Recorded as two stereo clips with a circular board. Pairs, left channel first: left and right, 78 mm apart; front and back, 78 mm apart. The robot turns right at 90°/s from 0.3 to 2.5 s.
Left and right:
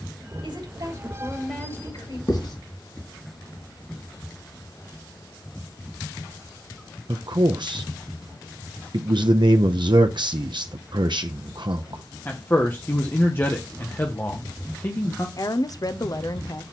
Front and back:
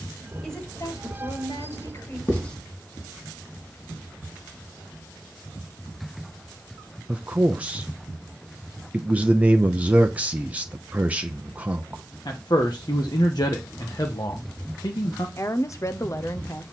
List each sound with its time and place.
0.4 s a woman speaking: 90° right, 5.5 m; by 2.2 s 70° left, 5.5 m
2.3 s writing: 60° left, 4 m; by 2.5 s 80° left, 4 m
7.1 s a man speaking: 105° right, 0.8 m
12.2 s a man speaking: 30° left, 1.2 m
15.4 s a woman speaking: 50° left, 0.9 m